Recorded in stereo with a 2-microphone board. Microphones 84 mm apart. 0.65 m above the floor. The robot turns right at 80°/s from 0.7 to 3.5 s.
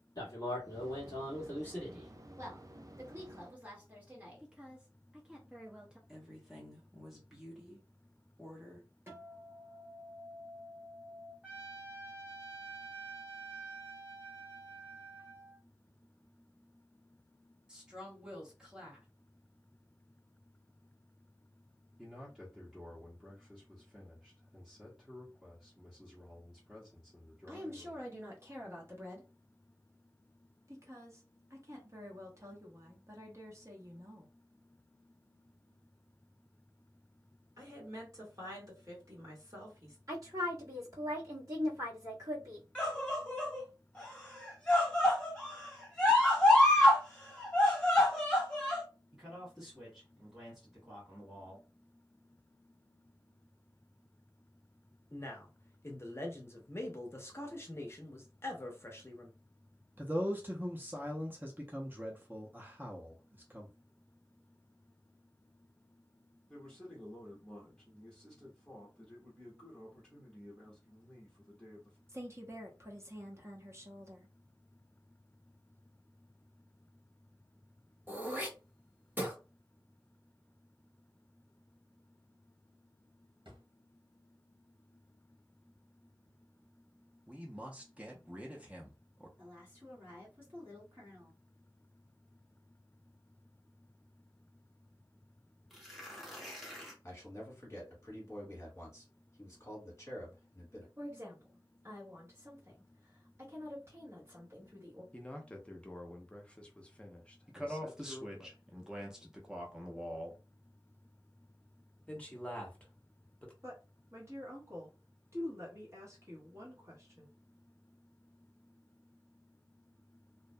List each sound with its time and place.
0.1 s a man speaking: 70° left, 1.6 m; by 2.1 s straight behind, 1.6 m
2.4 s a woman speaking: 120° right, 1.2 m; by 4.5 s 30° right, 1.2 m
4.4 s a woman speaking: 10° right (ahead or behind), 0.5 m
6.1 s a woman speaking: 5° right (ahead or behind), 0.9 m
9.1 s a guitar: 30° right (ahead or behind), 0.9 m
11.4 s a trumpet: 15° right (ahead or behind), 1.0 m
17.7 s a woman speaking: 10° right (ahead or behind), 1.1 m
22.0 s a man speaking: 5° right (ahead or behind), 0.8 m
27.5 s a woman speaking: 30° right (ahead or behind), 1.0 m
30.7 s a woman speaking: 35° right (ahead or behind), 0.9 m
37.6 s a woman speaking: 45° right (ahead or behind), 1.6 m
40.1 s a woman speaking: 40° right (ahead or behind), 1.6 m
42.8 s a scream: 10° left (ahead or behind), 1.2 m
49.1 s a man speaking: 10° right (ahead or behind), 1.3 m
55.1 s a man speaking: 30° left (ahead or behind), 0.6 m
60.0 s a man speaking: 25° right (ahead or behind), 0.5 m
66.5 s a man speaking: 10° left (ahead or behind), 1.1 m
72.1 s a woman speaking: 35° right (ahead or behind), 0.6 m
78.1 s throat clearing: 20° right (ahead or behind), 1.1 m
83.5 s a drawer: 85° right, 1.3 m
87.3 s a man speaking: 15° right (ahead or behind), 0.5 m
89.4 s a woman speaking: 25° right (ahead or behind), 1.8 m
95.7 s tearing paper: centre (ahead or behind), 0.9 m
97.0 s a man speaking: 35° left (ahead or behind), 1.3 m
101.0 s a woman speaking: 30° right (ahead or behind), 1.4 m
105.1 s a man speaking: 15° left (ahead or behind), 0.5 m
107.5 s a man speaking: 5° right (ahead or behind), 0.6 m
112.1 s a man speaking: 15° left (ahead or behind), 0.8 m
113.6 s a woman speaking: 35° right (ahead or behind), 1.0 m